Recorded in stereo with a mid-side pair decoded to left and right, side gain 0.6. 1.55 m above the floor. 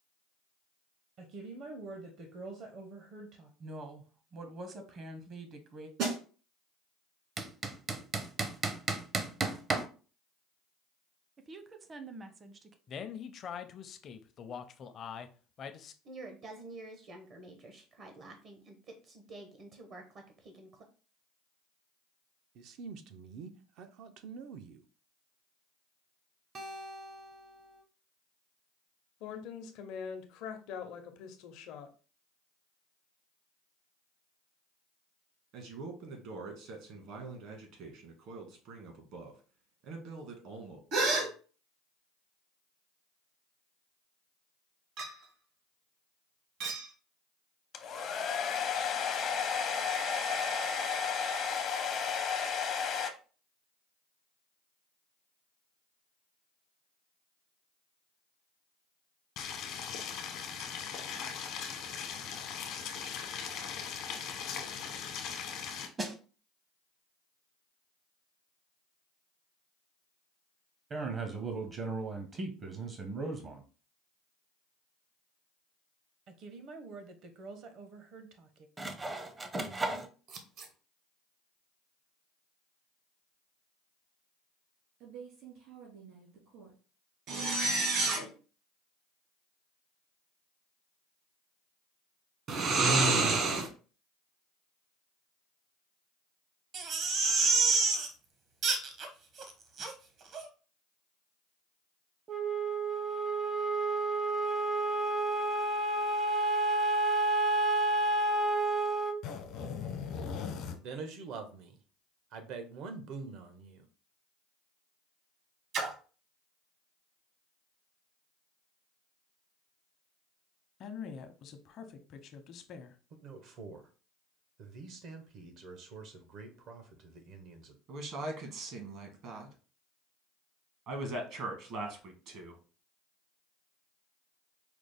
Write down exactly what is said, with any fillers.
I give you my word that the girls I overheard talk. No, what was apparently the great... If you could send a message to... Then he tried to escape the watchful eye by... Dis and you're a dozen years younger, Major, she cried, laughing, and fit to dig into work like a pig in clo... It seems to me I ought to know you. Thornton's command cracked out like a pistol shot. As you open the door, it sets in violent agitation a coiled spring up above, and a bell that almost... Aaron has a little general antique business in Rosemont. I give you my word that the girls I overheard talking... A base and cowardly knight of the court. Then as you love me, I beg one boon on you. Henriette was a perfect picture of despair. Footnote four. These stampedes are a source of great profit to the Indians. I wish I could sing like that. I was at church last week, too.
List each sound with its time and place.
1.2 s a woman speaking: 60° right, 0.9 m
3.6 s a woman speaking: 50° right, 0.9 m
6.0 s a snare drum: 65° right, 1.6 m
7.4 s hammering: 35° right, 0.6 m
11.4 s a woman speaking: 30° right, 0.6 m
12.9 s a man speaking: 45° left, 0.6 m
16.1 s a woman speaking: 55° right, 0.8 m
22.6 s a man speaking: 65° right, 0.5 m
26.6 s a guitar: 40° right, 0.7 m
29.2 s a woman speaking: 70° left, 0.7 m
35.5 s a man speaking: 65° right, 1.5 m
40.9 s a gasp: 65° right, 1.2 m
45.0 s a clink: 65° right, 1.4 m
47.7 s a hair dryer: 50° left, 0.7 m
59.4 s boiling: 65° left, 1.0 m
66.0 s a snare drum: 25° right, 0.6 m
70.9 s a man speaking: 45° right, 0.7 m
76.3 s a woman speaking: 60° right, 0.9 m
78.8 s sawing: 25° right, 0.6 m
80.3 s scissors: 60° right, 0.8 m
85.0 s a woman speaking: 70° right, 2.0 m
87.3 s a zipper: 65° right, 1.6 m
92.5 s snoring: 50° right, 1.0 m
96.7 s a baby crying: 55° right, 0.9 m
102.3 s a flute: 30° right, 0.6 m
109.2 s a zipper: 65° left, 1.0 m
110.8 s a man speaking: 65° right, 0.8 m
115.7 s a splash: 55° right, 1.0 m
120.8 s a woman speaking: 55° left, 0.8 m
123.1 s a man speaking: 65° right, 0.8 m
127.9 s a woman speaking: 65° right, 1.4 m
130.9 s a man speaking: 60° right, 1.3 m